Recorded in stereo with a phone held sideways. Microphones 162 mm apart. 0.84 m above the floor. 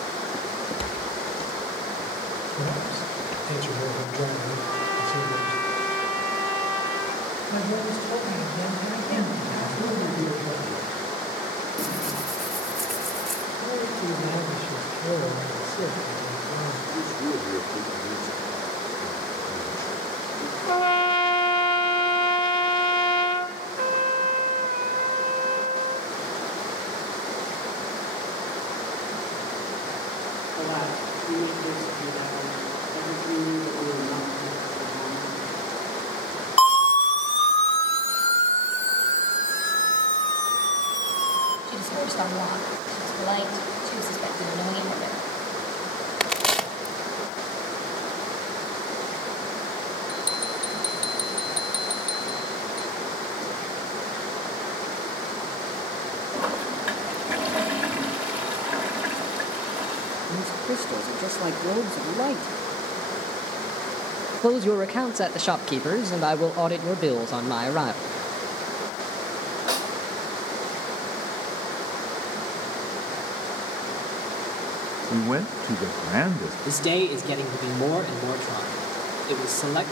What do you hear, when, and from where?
0.3 s footsteps: 35° left (ahead or behind), 2.5 m; by 3.5 s 40° left (ahead or behind), 4 m
2.6 s a man speaking: 45° left (ahead or behind), 4 m
4.5 s a trumpet: 25° left (ahead or behind), 9 m
7.5 s a woman speaking: 75° left (ahead or behind), 4.5 m
9.1 s a man speaking: 30° left (ahead or behind), 9 m
11.8 s tearing paper: centre (ahead or behind), 7 m
13.6 s a man speaking: 50° left (ahead or behind), 3 m
16.9 s a man speaking: 20° left (ahead or behind), 2 m
20.7 s a trumpet: 30° left (ahead or behind), 1.2 m
23.8 s a trumpet: 60° right (ahead or behind), 1.0 m
30.6 s a man speaking: 30° left (ahead or behind), 3.5 m
36.6 s a siren: 35° left (ahead or behind), 2.5 m; by 41.6 s 40° left (ahead or behind), 1.5 m
41.7 s a woman speaking: 35° left (ahead or behind), 4.5 m
46.2 s a crack: 5° left (ahead or behind), 1.4 m
50.1 s a bell: 30° left (ahead or behind), 1.9 m
56.3 s a toilet flushing: 10° right (ahead or behind), 1.5 m
60.3 s a man speaking: 35° right (ahead or behind), 0.9 m
64.4 s a man speaking: 5° right (ahead or behind), 0.6 m
69.7 s a snare drum: 25° right (ahead or behind), 1.1 m
75.1 s a man speaking: 20° right (ahead or behind), 0.5 m
76.7 s a man speaking: 30° left (ahead or behind), 2.0 m